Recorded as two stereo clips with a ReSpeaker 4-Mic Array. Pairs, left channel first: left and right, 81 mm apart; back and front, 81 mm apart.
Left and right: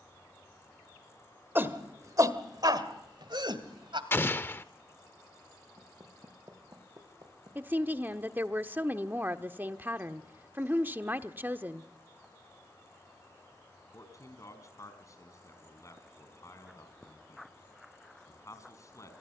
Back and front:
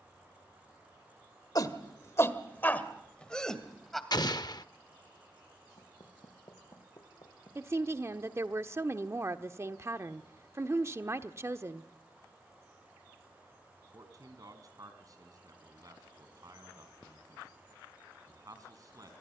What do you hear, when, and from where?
1.6 s a shout: 150° right, 1.7 m; by 4.0 s 90° right, 2.5 m
4.1 s an explosion: 150° left, 0.5 m
5.8 s footsteps: 150° right, 4.5 m; by 7.6 s 125° right, 4 m
7.5 s a woman speaking: 35° right, 1.0 m
13.9 s a man speaking: 40° left, 4.5 m